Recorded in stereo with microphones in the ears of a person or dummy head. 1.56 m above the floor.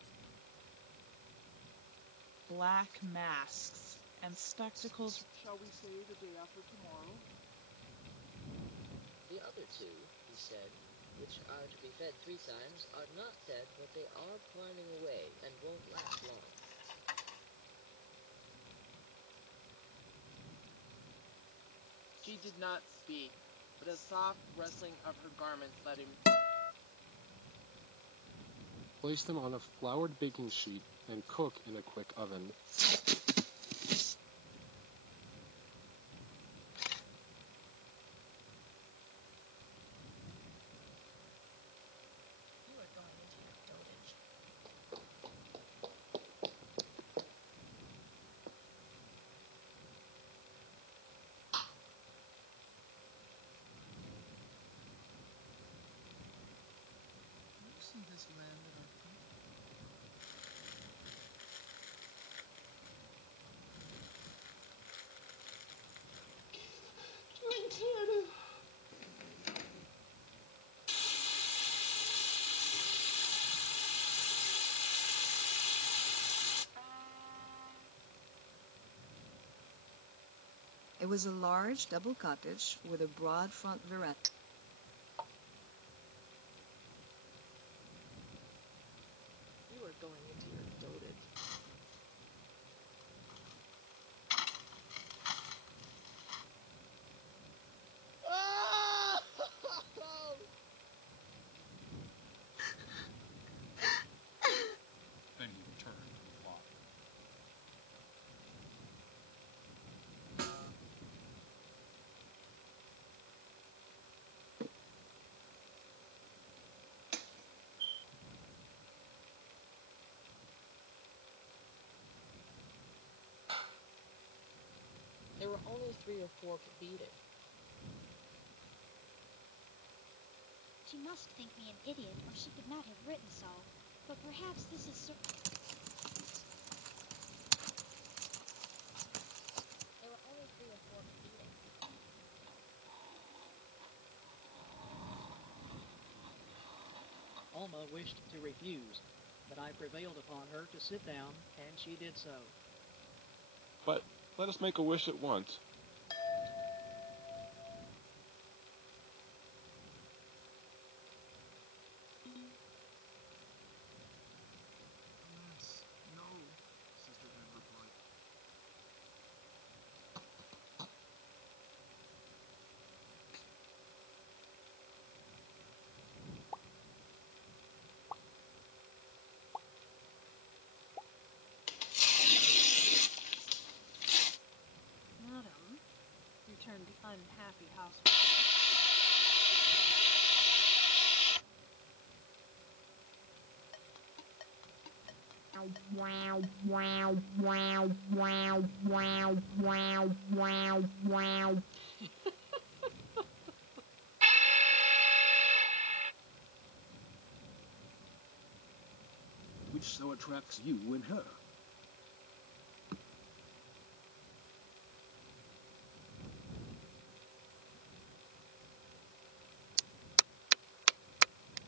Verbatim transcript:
black masks and spectacles. Shall we say the day after tomorrow? The other two, he said, which are to be fed three times, are not dead, but they are climbing away and won't last long. She did not speak, but a soft rustling of her garments let him. Place them on a floured baking sheet and cook in a quick oven. This land that I think. It was a large double cottage with a broad front veranda. Going into your dotage. Then he returned to the plot. There were only three or four could beat it. She must think me an idiot, or she could not have written so. But perhaps this is so... There were only three or four could beat it. Alma wished to refuse, but I prevailed upon her to sit down, and she did so. But... let us make a wish at once. Alas, no, Sister Anne replied. Returned the unhappy housewife. Wow, wow, wow, wow, wow, wow, wow, wow. Which so attracts you in her?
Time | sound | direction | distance
2.5 | a woman speaking | 60° right (ahead or behind) | ?
5.3 | a woman speaking | 30° left (ahead or behind) | ?
9.2 | a man speaking | 55° right (ahead or behind) | ?
16.0 | a dropped coin | 45° left (ahead or behind) | ?
22.2 | a woman speaking | 90° left | ?
26.3 | a guitar | 45° left (ahead or behind) | ?
29.0 | a man speaking | 25° right (ahead or behind) | ?
32.5 | tape being pulled | 50° right (ahead or behind) | ?
36.8 | a camera shutter | 60° left (ahead or behind) | ?
42.7 | a woman speaking | 70° right (ahead or behind) | ?
44.6 | running footsteps | 20° right (ahead or behind) | ?
51.5 | a gunshot | 75° right (ahead or behind) | ?
57.6 | a man speaking | 70° right (ahead or behind) | ?
60.2 | chewing | 45° left (ahead or behind) | ?
66.5 | a sneeze | 40° left (ahead or behind) | ?
68.9 | a crack | 40° left (ahead or behind) | ?
70.9 | frying | 35° left (ahead or behind) | ?
76.8 | a trumpet | 35° right (ahead or behind) | ?
81.0 | a woman speaking | 60° right (ahead or behind) | ?
84.2 | a clink | 15° right (ahead or behind) | ?
89.7 | a woman speaking | 15° right (ahead or behind) | ?
91.4 | dishes clattering | 80° left | ?
98.2 | crying | 20° right (ahead or behind) | ?
102.6 | crying | 55° left (ahead or behind) | ?
105.4 | a man speaking | 75° left (ahead or behind) | ?
110.4 | a snare drum | 55° right (ahead or behind) | ?
114.6 | a crack | 55° right (ahead or behind) | ?
123.5 | a clap | 30° right (ahead or behind) | ?
125.4 | a woman speaking | 50° left (ahead or behind) | ?
130.9 | a woman speaking | 40° left (ahead or behind) | ?
135.2 | typing on a keyboard | 80° right | ?
140.0 | a woman speaking | 40° left (ahead or behind) | ?
141.7 | keys jangling | 30° right (ahead or behind) | ?
147.5 | a man speaking | 10° left (ahead or behind) | ?
153.9 | a man speaking | 35° right (ahead or behind) | ?
156.1 | a chime | 25° left (ahead or behind) | ?
162.2 | a ringtone | 70° left (ahead or behind) | ?
165.2 | a man speaking | 80° right | ?
170.0 | a zipper | 20° right (ahead or behind) | ?
173.3 | a snare drum | 75° left (ahead or behind) | ?
176.5 | a pop | 15° left (ahead or behind) | ?
181.7 | tearing paper | 45° left (ahead or behind) | ?
185.2 | a woman speaking | 10° left (ahead or behind) | ?
188.1 | a hiss | 40° left (ahead or behind) | ?
193.7 | a ringtone | 80° left | ?
195.6 | an alarm | 70° right (ahead or behind) | ?
201.7 | a giggle | 30° right (ahead or behind) | ?
204.2 | an alarm | 35° right (ahead or behind) | ?
209.7 | a man speaking | 80° left | ?
212.9 | a thud | 50° right (ahead or behind) | ?
219.8 | a clap | 60° right (ahead or behind) | ?